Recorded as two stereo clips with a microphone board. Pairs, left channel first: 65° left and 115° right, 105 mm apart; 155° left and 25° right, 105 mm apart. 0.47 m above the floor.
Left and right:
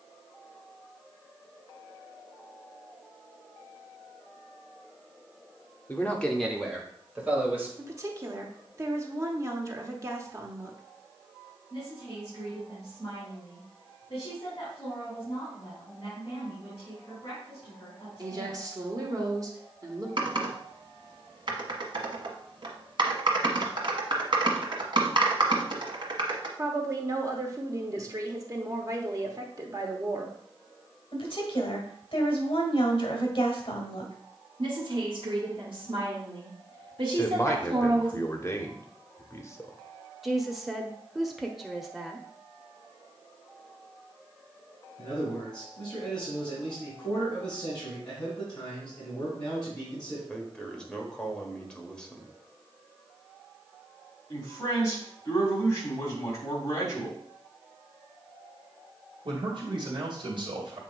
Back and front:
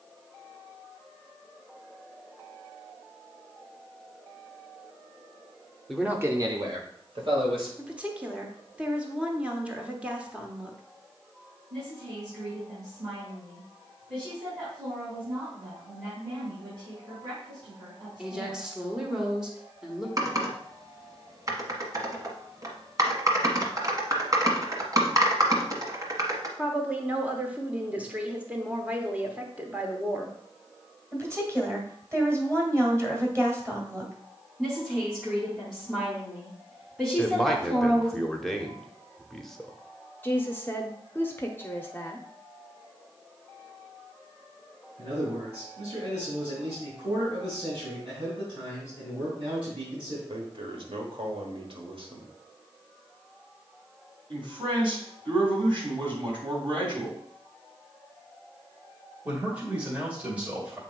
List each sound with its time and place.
5.9 s a man speaking: 75° left, 0.8 m; by 7.7 s 40° right, 2 m
7.8 s a woman speaking: 90° right, 1.1 m
11.7 s a woman speaking: 20° left, 3 m
18.2 s a woman speaking: 100° right, 1.5 m
20.2 s typing on a keyboard: 75° right, 1.3 m
26.6 s a woman speaking: 90° right, 1.1 m
31.1 s a woman speaking: 35° left, 1.8 m
34.6 s a woman speaking: 105° right, 1.5 m
37.2 s a man speaking: 75° left, 0.8 m
40.2 s a woman speaking: 165° left, 0.7 m
45.0 s a man speaking: 15° left, 3 m
50.3 s a man speaking: 15° right, 1.3 m
54.3 s a man speaking: 10° left, 3 m
59.2 s a man speaking: 95° right, 1.9 m